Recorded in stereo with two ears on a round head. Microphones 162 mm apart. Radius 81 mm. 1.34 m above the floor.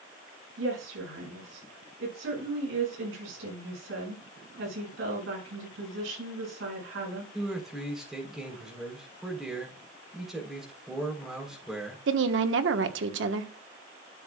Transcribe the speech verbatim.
"Yes, your Highness. It certainly is interesting," he said, as he fell back into position beside Halla. Two or three state game preserves for deer, each at least four miles square. Vinny and I never write to each other.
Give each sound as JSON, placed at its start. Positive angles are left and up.
{"t": 0.6, "sound": "a woman speaking", "side_deg": -75, "distance_m": 7.5}
{"t": 7.3, "sound": "a man speaking", "side_deg": -5, "distance_m": 3.5}
{"t": 12.1, "sound": "a woman speaking", "side_deg": -70, "distance_m": 1.3}